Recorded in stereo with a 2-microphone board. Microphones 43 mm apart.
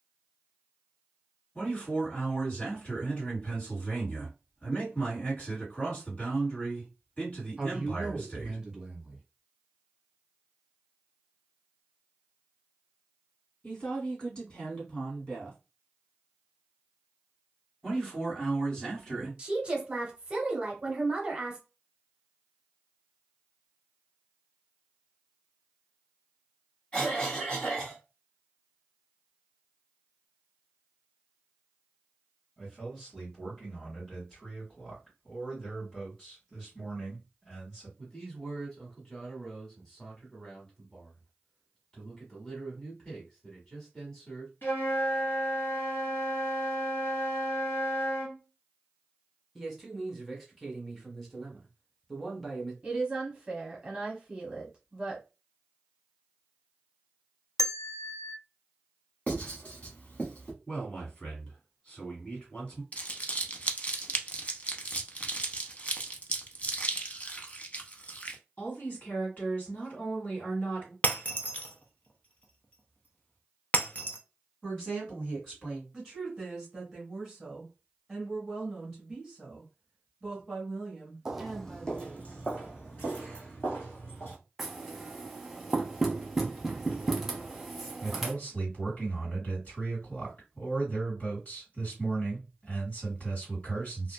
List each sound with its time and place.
1.6 s a man speaking: 40° left (ahead or behind), 2 m
7.6 s a man speaking: 10° right (ahead or behind), 1.2 m
13.6 s a woman speaking: 20° left (ahead or behind), 1.6 m
17.8 s a man speaking: 20° left (ahead or behind), 1.5 m
19.4 s a woman speaking: 20° right (ahead or behind), 1.0 m
26.9 s a cough: 20° left (ahead or behind), 1.2 m
32.6 s a man speaking: 15° left (ahead or behind), 1.7 m
38.0 s a man speaking: 20° left (ahead or behind), 1.0 m
44.6 s a flute: 60° left (ahead or behind), 1.6 m
49.5 s a man speaking: 5° left (ahead or behind), 1.1 m
52.8 s a woman speaking: 15° right (ahead or behind), 1.3 m
57.6 s a bell: 10° left (ahead or behind), 1.2 m
59.3 s writing: 35° left (ahead or behind), 1.2 m
60.7 s a man speaking: 25° left (ahead or behind), 1.6 m
62.9 s crumpling: 35° left (ahead or behind), 0.5 m
68.6 s a woman speaking: 50° left (ahead or behind), 1.8 m
71.0 s breaking glass: 40° left (ahead or behind), 0.5 m
74.6 s a woman speaking: 20° left (ahead or behind), 2 m
75.9 s a woman speaking: centre (ahead or behind), 1.3 m
81.2 s footsteps: 15° right (ahead or behind), 0.5 m; by 84.4 s 60° left (ahead or behind), 1.9 m
84.6 s knocking: 5° right (ahead or behind), 0.7 m
88.0 s a man speaking: 35° left (ahead or behind), 2.5 m